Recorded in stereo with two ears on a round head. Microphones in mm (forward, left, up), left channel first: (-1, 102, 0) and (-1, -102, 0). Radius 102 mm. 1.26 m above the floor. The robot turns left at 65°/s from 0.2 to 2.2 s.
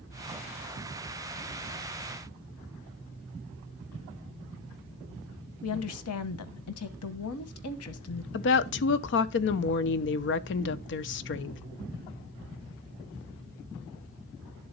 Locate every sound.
5.6 s a woman speaking: 70° left (ahead or behind), 1.0 m
8.3 s a woman speaking: 55° left (ahead or behind), 0.6 m